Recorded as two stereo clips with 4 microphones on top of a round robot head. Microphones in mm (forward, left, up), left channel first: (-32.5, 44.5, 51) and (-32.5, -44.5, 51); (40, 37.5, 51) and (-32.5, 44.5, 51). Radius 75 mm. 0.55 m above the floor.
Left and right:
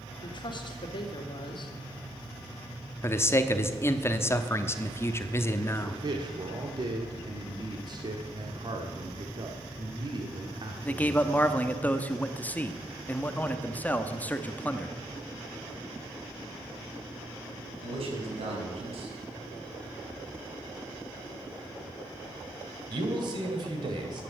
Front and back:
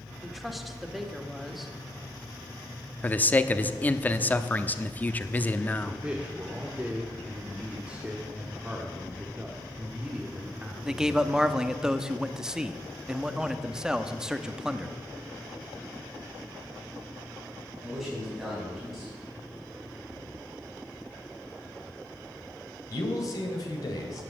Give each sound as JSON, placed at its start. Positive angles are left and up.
{"t": 0.2, "sound": "a woman speaking", "azimuth_deg": 85, "distance_m": 2.0}
{"t": 3.0, "sound": "a man speaking", "azimuth_deg": 50, "distance_m": 1.0}
{"t": 5.9, "sound": "a man speaking", "azimuth_deg": -110, "distance_m": 1.5}
{"t": 10.8, "sound": "a man speaking", "azimuth_deg": 115, "distance_m": 1.0}
{"t": 17.8, "sound": "a man speaking", "azimuth_deg": -95, "distance_m": 5.5}
{"t": 22.9, "sound": "a man speaking", "azimuth_deg": -50, "distance_m": 2.5}